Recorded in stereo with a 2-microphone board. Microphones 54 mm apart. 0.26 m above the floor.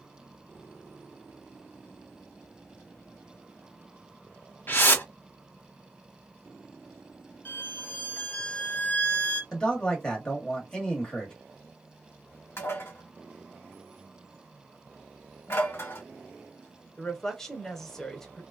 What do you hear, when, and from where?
4.7 s a whoosh: 40° left (ahead or behind), 0.8 m
7.5 s a violin: 35° left (ahead or behind), 1.2 m
9.5 s a man speaking: 15° left (ahead or behind), 1.2 m
12.6 s dishes clattering: 45° left (ahead or behind), 1.3 m
17.0 s a woman speaking: 10° left (ahead or behind), 1.0 m